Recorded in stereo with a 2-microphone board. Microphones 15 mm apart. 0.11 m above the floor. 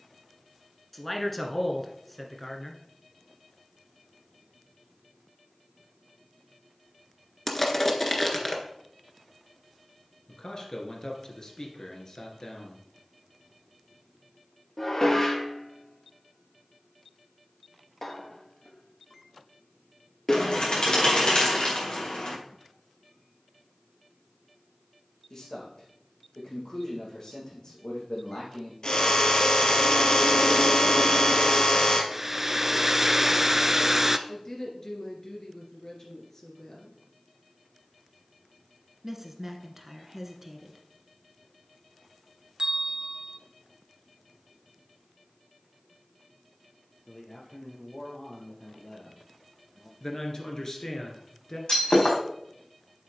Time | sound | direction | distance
0.9 | a man speaking | 10° left (ahead or behind) | 1.1 m
7.5 | crushing | 25° left (ahead or behind) | 1.5 m
10.3 | a man speaking | 45° left (ahead or behind) | 2 m
14.8 | dishes clattering | 35° left (ahead or behind) | 1.7 m
20.3 | a bird | 60° left (ahead or behind) | 4.5 m
25.3 | a man speaking | 35° left (ahead or behind) | 5.5 m
28.8 | a drill | 60° left (ahead or behind) | 1.8 m
32.1 | a hair dryer | 25° right (ahead or behind) | 0.5 m
34.3 | a woman speaking | 30° left (ahead or behind) | 2 m
39.0 | a woman speaking | 20° right (ahead or behind) | 1.3 m
42.6 | a bell | 70° right (ahead or behind) | 0.7 m
47.1 | a man speaking | 30° left (ahead or behind) | 3 m
50.0 | a man speaking | 35° left (ahead or behind) | 2 m
51.7 | breaking glass | 80° left | 4.5 m